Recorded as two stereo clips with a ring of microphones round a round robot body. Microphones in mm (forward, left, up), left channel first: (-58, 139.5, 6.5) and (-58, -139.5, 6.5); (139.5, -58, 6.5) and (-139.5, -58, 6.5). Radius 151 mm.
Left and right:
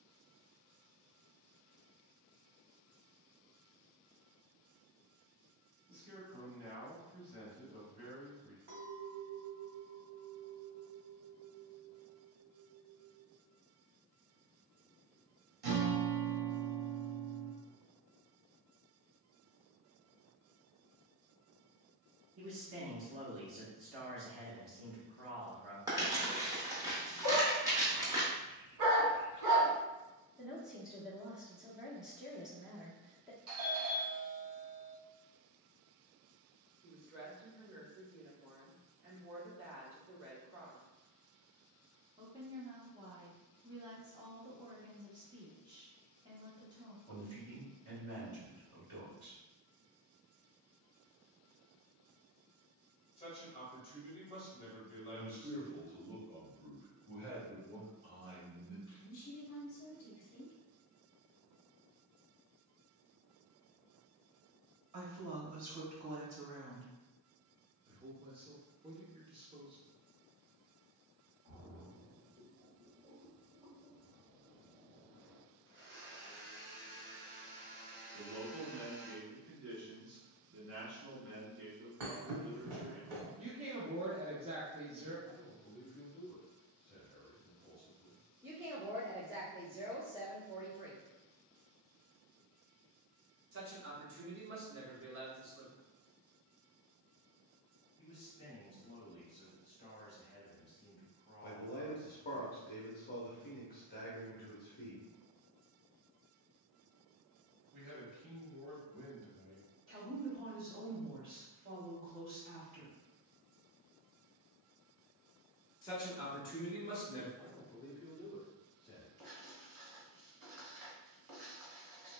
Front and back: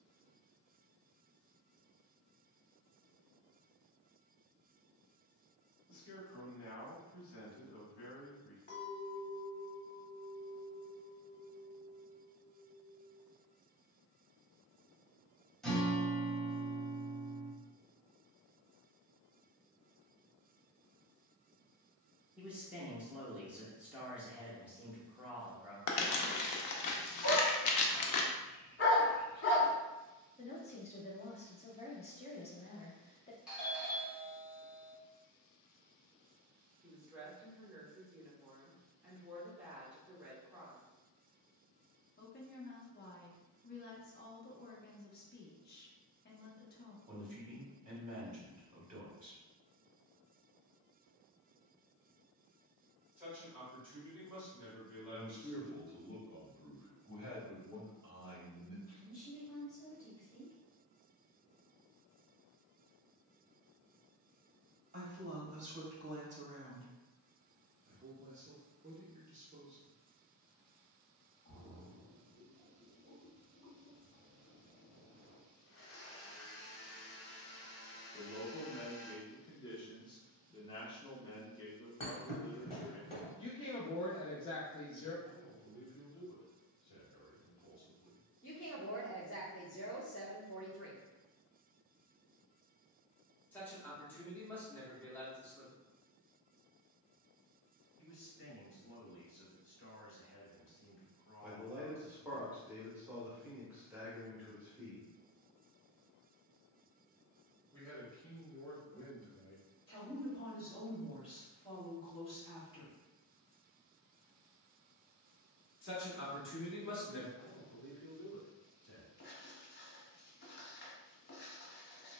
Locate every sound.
5.9 s a man speaking: 25° right, 1.2 m
8.7 s a clink: 45° right, 1.2 m
15.6 s a guitar: 90° right, 1.0 m
22.4 s a man speaking: 95° right, 0.9 m
25.9 s crumpling: 10° right, 0.6 m
27.2 s a dog barking: 50° right, 1.1 m
30.4 s a woman speaking: 5° right, 0.7 m
33.5 s a doorbell: 95° right, 1.6 m
36.8 s a woman speaking: 95° right, 1.6 m
42.2 s a woman speaking: 25° right, 0.8 m
47.1 s a man speaking: 120° right, 1.9 m
53.2 s a man speaking: 105° left, 1.3 m
55.1 s a man speaking: 110° right, 1.8 m
58.9 s a woman speaking: 75° left, 0.8 m
64.9 s a woman speaking: 115° right, 1.9 m
67.8 s a man speaking: 145° right, 0.7 m
71.5 s a splash: 60° right, 1.5 m
75.7 s a blender: 45° right, 1.0 m
78.1 s a man speaking: 65° right, 0.8 m
82.0 s a thud: 70° right, 1.2 m
83.4 s a woman speaking: 50° right, 0.7 m
85.2 s a man speaking: straight ahead, 1.2 m
88.4 s a woman speaking: 15° right, 1.2 m
93.5 s a man speaking: 80° right, 1.1 m
98.0 s a man speaking: 20° right, 1.4 m
101.4 s a man speaking: 100° left, 0.9 m
107.7 s a man speaking: 80° right, 1.7 m
109.9 s a woman speaking: 65° right, 1.7 m
115.8 s a man speaking: 20° left, 0.8 m
117.4 s a man speaking: 20° left, 1.2 m
119.2 s writing: 55° right, 1.1 m